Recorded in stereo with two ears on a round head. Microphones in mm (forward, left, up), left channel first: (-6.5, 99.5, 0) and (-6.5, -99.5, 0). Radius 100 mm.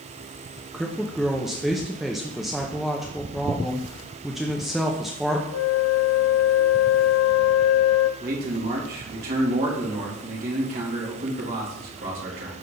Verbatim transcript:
Crippled girl was face to face with a psychological problem, which in itself was far. Late in the march, we turned more to the north and again encountered open crevasses across our track.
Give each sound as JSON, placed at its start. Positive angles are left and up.
{"t": 0.7, "sound": "a woman speaking", "side_deg": 0, "distance_m": 0.9}
{"t": 5.5, "sound": "a flute", "side_deg": 70, "distance_m": 0.8}
{"t": 8.2, "sound": "a man speaking", "side_deg": -40, "distance_m": 3.0}